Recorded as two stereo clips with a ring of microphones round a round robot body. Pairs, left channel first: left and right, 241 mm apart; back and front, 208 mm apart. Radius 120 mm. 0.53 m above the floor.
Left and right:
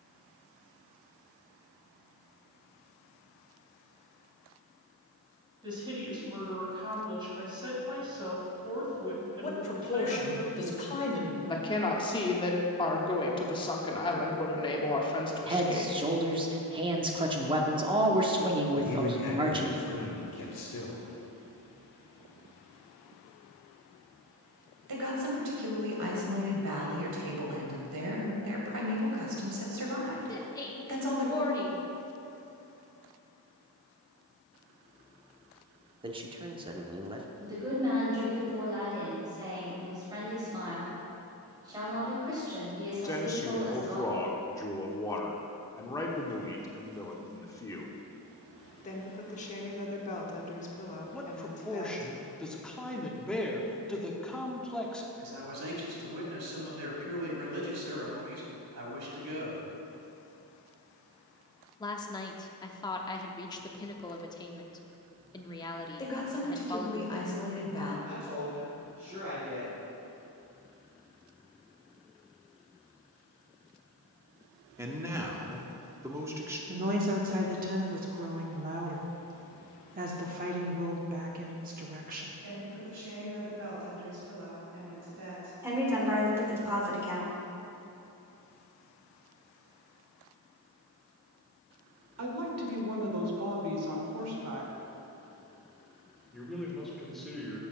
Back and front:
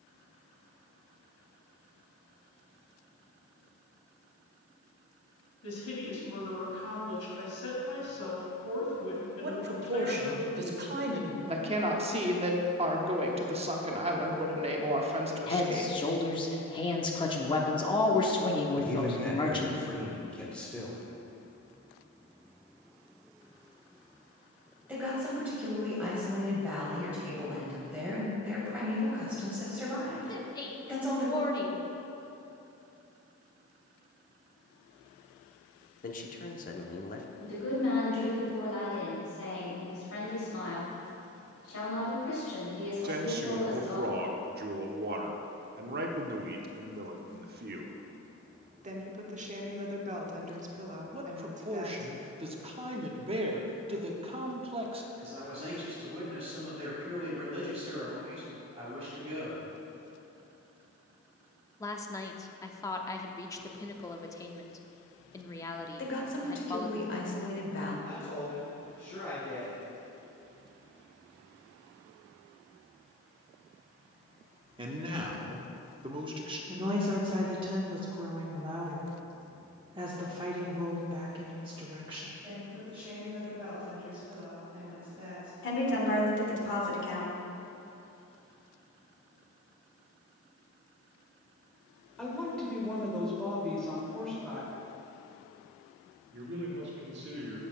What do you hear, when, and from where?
5.6 s a woman speaking: 160° right, 3 m
9.4 s a man speaking: 30° left, 1.5 m
11.4 s a woman speaking: 35° left, 1.0 m
15.5 s a man speaking: 140° right, 0.8 m
18.8 s a man speaking: 100° left, 2.0 m
24.9 s a woman speaking: 85° right, 2.5 m
30.3 s a woman speaking: 140° left, 1.0 m
36.0 s a man speaking: 150° right, 0.8 m
37.4 s a woman speaking: 165° right, 2.5 m
43.0 s a man speaking: 15° left, 0.9 m
48.8 s a woman speaking: 40° left, 1.2 m
51.1 s a man speaking: 5° left, 0.9 m
55.2 s a man speaking: 65° right, 2.5 m
61.8 s a woman speaking: 130° left, 0.6 m
66.0 s a woman speaking: 160° left, 1.8 m
68.0 s a man speaking: 145° right, 2 m
74.8 s a man speaking: 25° right, 0.8 m
76.7 s a woman speaking: 55° right, 0.8 m
82.4 s a woman speaking: 70° right, 3 m
85.6 s a woman speaking: 170° right, 1.9 m
92.2 s a woman speaking: 95° right, 1.7 m
96.3 s a man speaking: straight ahead, 1.4 m